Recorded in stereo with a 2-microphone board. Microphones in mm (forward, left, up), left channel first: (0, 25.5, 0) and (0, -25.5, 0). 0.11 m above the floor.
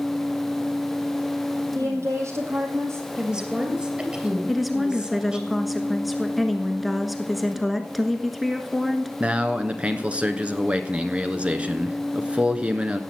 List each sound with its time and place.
1.8 s a woman speaking: 70° right (ahead or behind), 3.5 m
3.2 s a woman speaking: 20° right (ahead or behind), 2.5 m
4.5 s a woman speaking: centre (ahead or behind), 1.2 m
9.2 s a man speaking: 25° right (ahead or behind), 1.1 m